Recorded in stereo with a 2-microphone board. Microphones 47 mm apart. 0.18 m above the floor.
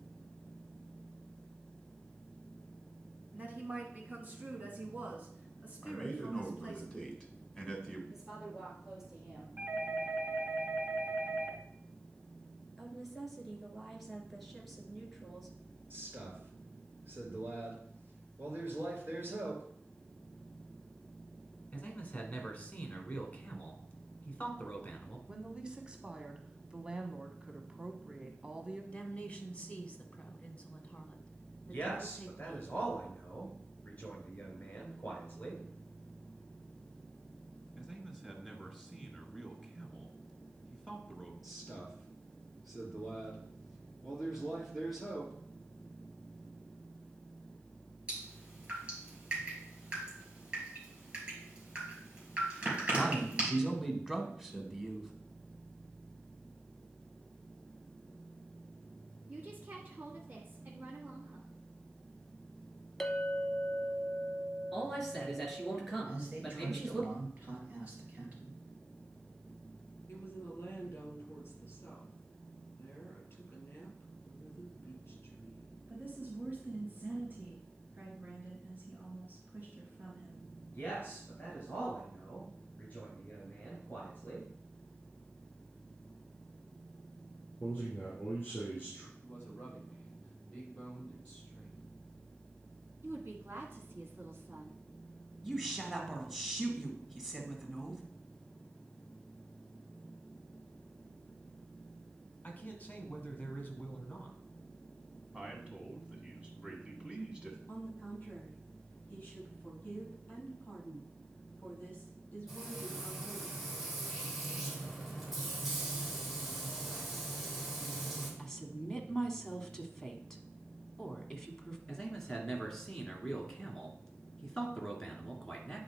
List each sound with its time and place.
3.3 s a woman speaking: 35° right (ahead or behind), 1.9 m; by 6.8 s 30° right (ahead or behind), 3 m
5.8 s a man speaking: 10° left (ahead or behind), 1.7 m
8.1 s a woman speaking: 10° right (ahead or behind), 2.5 m
9.6 s a doorbell: 30° right (ahead or behind), 2.5 m
12.8 s a woman speaking: centre (ahead or behind), 2.5 m
15.9 s a man speaking: 40° right (ahead or behind), 3.5 m
21.7 s a man speaking: 25° left (ahead or behind), 1.5 m
25.3 s a woman speaking: 20° right (ahead or behind), 1.0 m
28.9 s a woman speaking: 25° left (ahead or behind), 1.1 m
31.7 s a man speaking: 25° left (ahead or behind), 3 m
37.8 s a man speaking: 10° right (ahead or behind), 1.3 m
41.4 s a man speaking: centre (ahead or behind), 4.5 m
48.1 s dripping: 20° right (ahead or behind), 3.5 m
52.9 s a man speaking: 5° right (ahead or behind), 1.3 m
59.3 s a woman speaking: 40° right (ahead or behind), 1.5 m
63.0 s a clink: 10° left (ahead or behind), 0.6 m
64.7 s a man speaking: 5° left (ahead or behind), 2.5 m
66.0 s a man speaking: 30° right (ahead or behind), 3.5 m
70.1 s a woman speaking: 40° left (ahead or behind), 3.5 m
75.9 s a woman speaking: 35° right (ahead or behind), 3.5 m
80.7 s a man speaking: 35° left (ahead or behind), 3 m
87.6 s a man speaking: 40° left (ahead or behind), 3.5 m
89.2 s a man speaking: 25° left (ahead or behind), 4.5 m
93.0 s a woman speaking: 45° right (ahead or behind), 1.7 m
95.4 s a woman speaking: 5° right (ahead or behind), 1.5 m
102.4 s a man speaking: 30° left (ahead or behind), 1.6 m
105.3 s a man speaking: 20° right (ahead or behind), 1.6 m
107.7 s a woman speaking: 35° left (ahead or behind), 5 m
112.5 s frying: centre (ahead or behind), 4.5 m
118.4 s a woman speaking: 10° left (ahead or behind), 1.2 m
121.9 s a man speaking: 10° left (ahead or behind), 1.9 m